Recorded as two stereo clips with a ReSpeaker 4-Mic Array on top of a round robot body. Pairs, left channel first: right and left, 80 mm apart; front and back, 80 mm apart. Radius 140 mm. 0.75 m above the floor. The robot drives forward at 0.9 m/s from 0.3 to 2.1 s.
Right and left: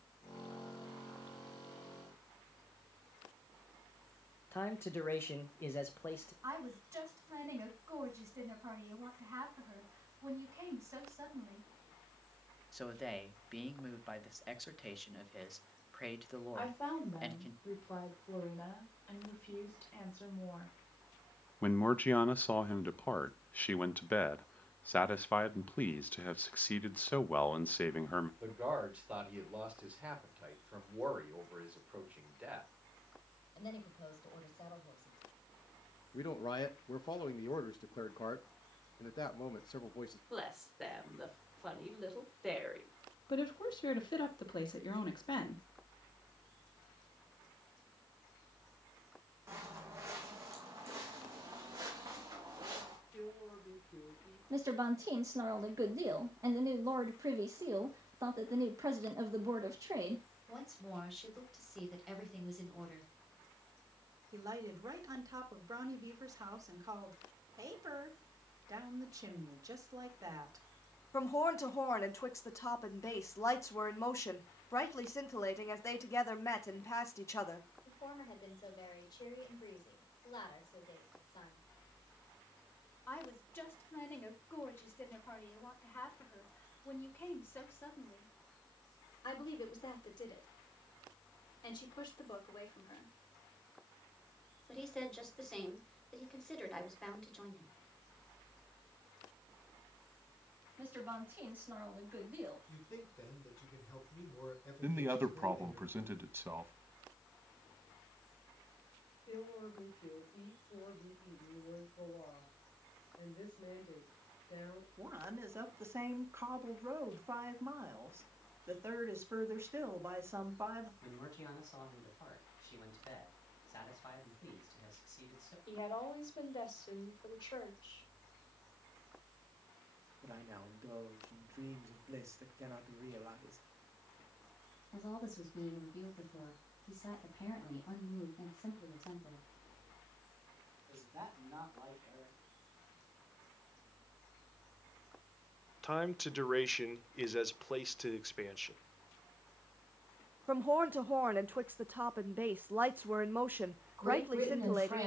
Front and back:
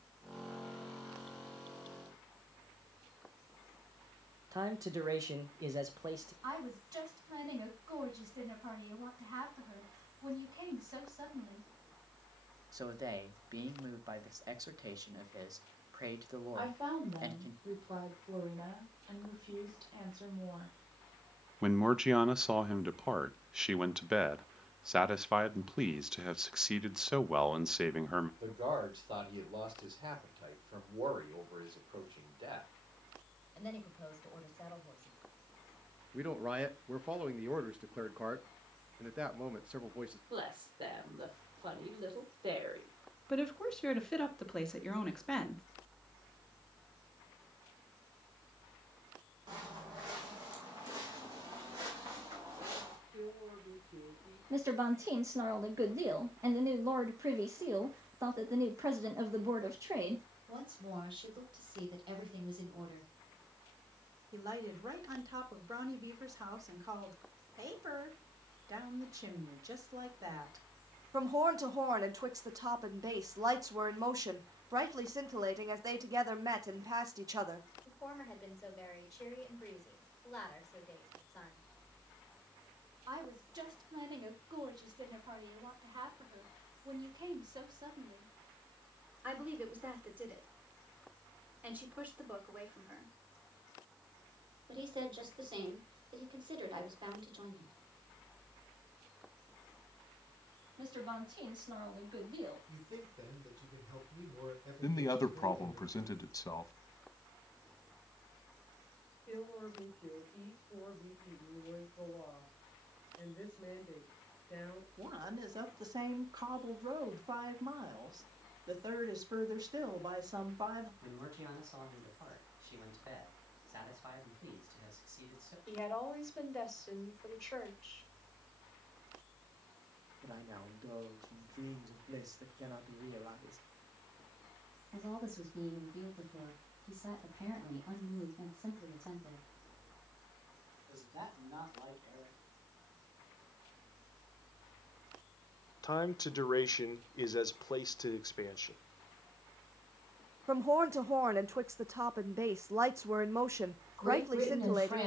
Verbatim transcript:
Time to duration is as placed. I was just planning a gorgeous dinner party I want to have for her when you came so suddenly. So they, being moved by this exhortation of his, prayed to the Lord. I found them, and con- replied Florina, and refused to answer more. When Morgiana saw him depart, she went to bed, satisfied and pleased to have succeeded so well in saving her. The guards thought he had lost his appetite from worry over his approaching death. And then he proposed to order saddle horses. We don't riot, we're following the orders, declared Cart. And at that moment, several voices, bless them, the funny little fairy. But of course you're to fit up the place at your own expense. Mister Bonteen snarled a good deal, and the new Lord Privy Seal thought that the new president of the Board of Trade. Once more, she looked to see that everything was in order. He lighted right on top of Brownie Beaver's house and called, paper, down the chimney, just like that. From horn to horn and twixt the top and base, lights were in motion, brightly scintillating as they together met and passed each other. The former had been so very cheery and breezy, the latter so gay as the sun. I was just planning a gorgeous dinner party I want to have for her when you came so suddenly. I believe it was that that did it. And she pushed the book away from her. But he said just the same that he considered I was bound to join him. Mister Bonteen snarled a good deal. You think, then, that you can help me more effectively? Then the other problem presented itself. Kill or be killed, eat or be eaten was the law. And this mandate down. One is up the same cobbled road five miles. The third is further still by some five. When Morgiana saw him depart, she went to bed, satisfied and pleased to have succeeded so. He had always been destined for the church. But I now indulge in dreams of bliss that cannot be realized. As all this was being revealed to Philip, he sat apparently unmoved and simply attentive. Is that not like Eric? Time to duration is as place to expansion. From horn to horn and twixt the top and base, lights were in motion, brightly scintillating.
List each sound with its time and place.
4.5 s a man speaking: 145° right, 1.0 m
6.4 s a woman speaking: 145° left, 6 m
12.7 s a man speaking: straight behind, 1.4 m
16.6 s a woman speaking: 150° right, 4 m
21.6 s a man speaking: 110° right, 0.7 m
28.4 s a man speaking: 165° left, 3.5 m
33.5 s a woman speaking: 75° right, 3 m
36.1 s a man speaking: 105° right, 0.7 m
40.3 s a woman speaking: straight behind, 3.5 m
43.3 s a woman speaking: 85° right, 1.6 m
49.5 s footsteps: 150° left, 3 m; by 53.0 s 135° left, 5 m
53.1 s a woman speaking: 160° right, 3.5 m
54.5 s a woman speaking: 130° left, 1.2 m
60.5 s a woman speaking: straight behind, 4 m
64.3 s a woman speaking: 135° left, 2.5 m
71.1 s a woman speaking: 140° right, 1.6 m
77.8 s a woman speaking: 85° right, 4 m
83.1 s a woman speaking: 150° right, 3 m
89.2 s a woman speaking: 110° right, 3 m
94.7 s a woman speaking: 170° right, 3 m
100.8 s a woman speaking: 160° left, 6 m
102.7 s a man speaking: 145° right, 7 m
104.8 s a man speaking: 35° left, 1.1 m
109.3 s a woman speaking: 75° right, 3 m
115.0 s a woman speaking: 145° left, 1.8 m
121.0 s a man speaking: 130° right, 5.5 m
125.7 s a woman speaking: 85° right, 3.5 m
130.2 s a man speaking: 140° left, 1.8 m
134.9 s a woman speaking: 125° right, 5.5 m
140.9 s a man speaking: 150° left, 7.5 m
145.8 s a man speaking: straight ahead, 0.8 m
150.5 s a woman speaking: 145° left, 0.5 m
154.0 s a woman speaking: 145° left, 6.5 m